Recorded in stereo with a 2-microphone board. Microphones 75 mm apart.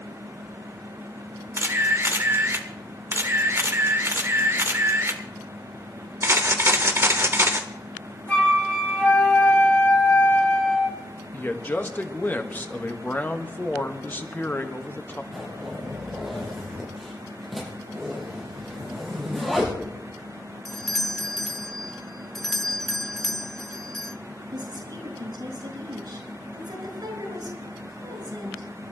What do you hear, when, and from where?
1.6 s a camera shutter: 35° right (ahead or behind), 1.2 m
8.3 s a flute: 20° left (ahead or behind), 2.5 m
11.3 s a man speaking: 25° left (ahead or behind), 1.3 m
15.3 s a zipper: centre (ahead or behind), 6 m
20.6 s a doorbell: 5° left (ahead or behind), 0.6 m
24.5 s a woman speaking: 80° right, 5.5 m